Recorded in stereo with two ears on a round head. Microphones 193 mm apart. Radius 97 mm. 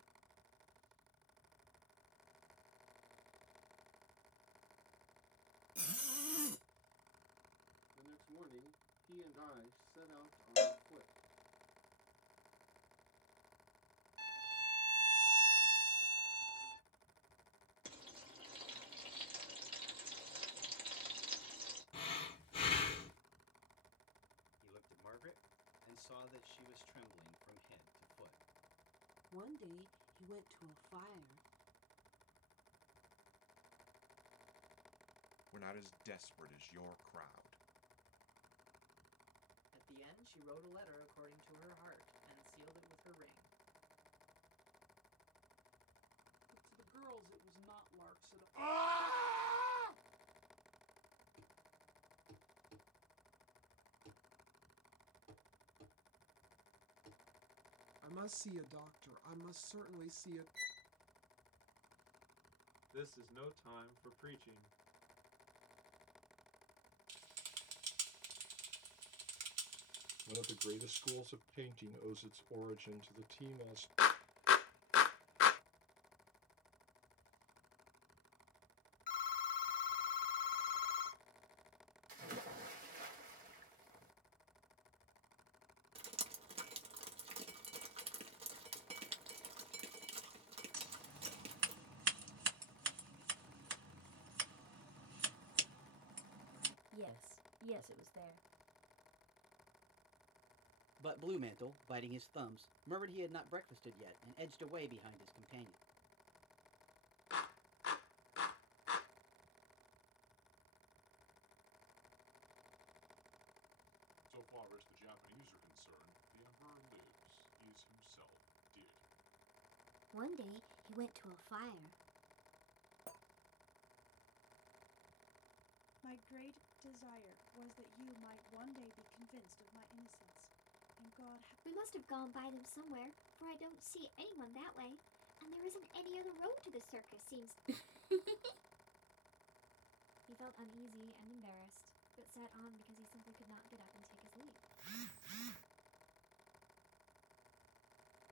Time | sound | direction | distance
5.8 | a zipper | 5° right (ahead or behind) | 0.6 m
8.0 | a man speaking | 10° right (ahead or behind) | 0.9 m
10.6 | a cowbell | 30° left (ahead or behind) | 0.6 m
14.2 | a violin | 20° right (ahead or behind) | 0.6 m
17.9 | frying | 25° right (ahead or behind) | 1.3 m
21.9 | breathing | 25° left (ahead or behind) | 0.8 m
24.6 | a man speaking | 70° left (ahead or behind) | 0.8 m
29.3 | a woman speaking | 30° right (ahead or behind) | 1.5 m
35.5 | a man speaking | 45° left (ahead or behind) | 0.6 m
39.7 | a man speaking | 85° right | 1.9 m
46.5 | a woman speaking | 35° right (ahead or behind) | 1.4 m
48.5 | a scream | 85° right | 1.4 m
51.4 | a thud | 30° right (ahead or behind) | 1.9 m
58.0 | a woman speaking | 60° right (ahead or behind) | 0.8 m
60.5 | a violin | 50° right (ahead or behind) | 1.3 m
62.9 | a man speaking | 75° right (ahead or behind) | 1.9 m
67.1 | typing on a keyboard | 80° right | 1.1 m
70.3 | a man speaking | 35° right (ahead or behind) | 0.8 m
74.0 | a clap | 60° left (ahead or behind) | 0.6 m
79.1 | a phone ringing | 40° left (ahead or behind) | 0.9 m
82.1 | a splash | 40° right (ahead or behind) | 1.1 m
86.0 | dripping | 25° right (ahead or behind) | 0.7 m
90.7 | scissors | 55° right (ahead or behind) | 2.5 m
96.9 | a woman speaking | 70° right (ahead or behind) | 0.9 m
101.0 | a man speaking | 30° right (ahead or behind) | 0.6 m
107.3 | a clap | 50° left (ahead or behind) | 1.0 m
114.3 | a man speaking | 85° right | 1.4 m
120.1 | a woman speaking | 70° right (ahead or behind) | 0.7 m
123.1 | a clink | 10° right (ahead or behind) | 0.7 m
126.0 | a woman speaking | 35° left (ahead or behind) | 0.6 m
131.7 | a woman speaking | 45° left (ahead or behind) | 0.8 m
137.7 | a giggle | 55° right (ahead or behind) | 1.1 m
140.3 | a woman speaking | 25° right (ahead or behind) | 0.9 m
144.7 | a phone buzzing | 80° right | 0.5 m